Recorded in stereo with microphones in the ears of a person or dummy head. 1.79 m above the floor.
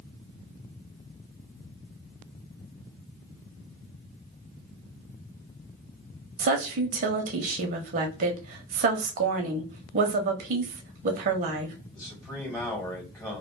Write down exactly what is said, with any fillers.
Such futility, she reflected, self-scorning, was of a piece with her life. The supreme hour had come.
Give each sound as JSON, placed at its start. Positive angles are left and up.
{"t": 6.4, "sound": "a woman speaking", "side_deg": -40, "distance_m": 0.7}
{"t": 11.9, "sound": "a man speaking", "side_deg": 20, "distance_m": 1.5}